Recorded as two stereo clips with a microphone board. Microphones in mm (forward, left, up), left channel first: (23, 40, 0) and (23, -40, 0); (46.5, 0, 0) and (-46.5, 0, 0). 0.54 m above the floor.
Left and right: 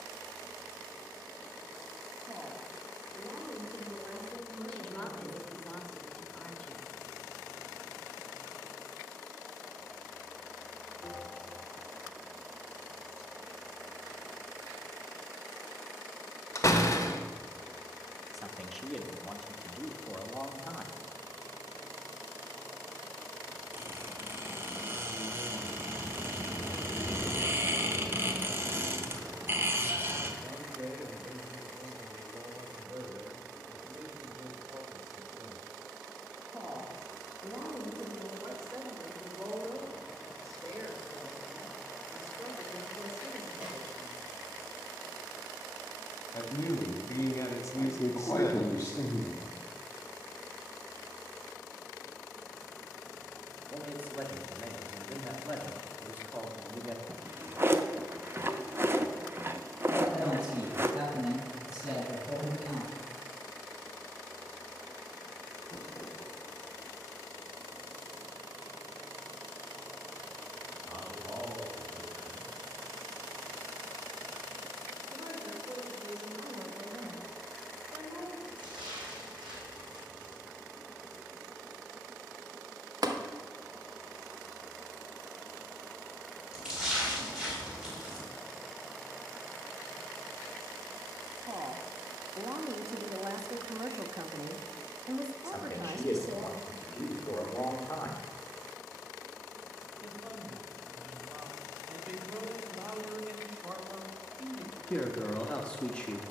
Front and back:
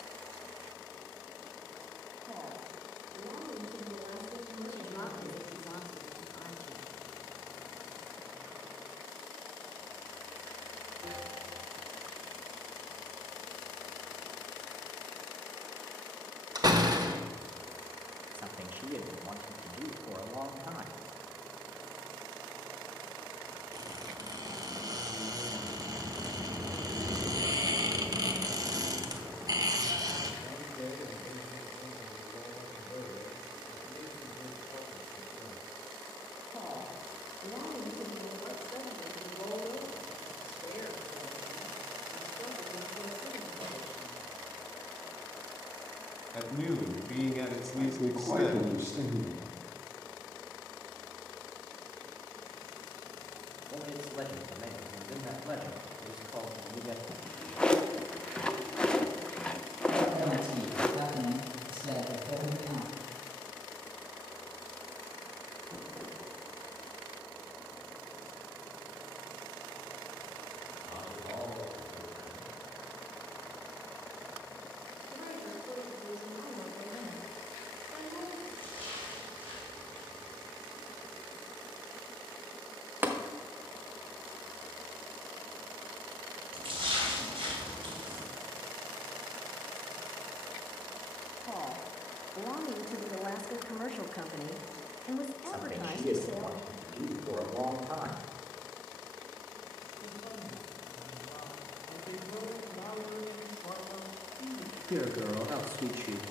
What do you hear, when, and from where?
2.3 s a woman speaking: 125° right, 1.1 m; by 5.5 s 170° right, 3 m
4.7 s a woman speaking: 20° left, 0.8 m
11.0 s a bell: 145° left, 1.6 m
16.6 s a door slam: 140° left, 0.9 m
18.3 s a man speaking: 175° right, 0.7 m
23.7 s a squeak: 145° right, 0.9 m
30.4 s a man speaking: 60° right, 2.5 m
36.5 s a woman speaking: 125° right, 1.5 m
38.4 s a woman speaking: 55° right, 1.9 m
43.6 s a snare drum: 165° right, 3 m
46.3 s a man speaking: 85° left, 1.1 m
47.8 s a man speaking: 135° left, 0.9 m
53.7 s a man speaking: 115° right, 1.4 m
57.1 s a drawer: 75° right, 0.5 m
59.9 s a man speaking: 170° right, 4 m
65.6 s crumpling: 115° left, 1.2 m
70.8 s a man speaking: 135° right, 4 m
75.1 s a woman speaking: 100° right, 2 m
78.4 s a splash: 70° right, 4 m
83.0 s tapping: 115° right, 0.8 m
86.5 s a splash: 170° right, 3 m
91.5 s a woman speaking: 80° right, 0.8 m
95.5 s a man speaking: 130° left, 1.4 m
100.0 s a man speaking: 25° right, 1.2 m
104.9 s a man speaking: 155° left, 0.7 m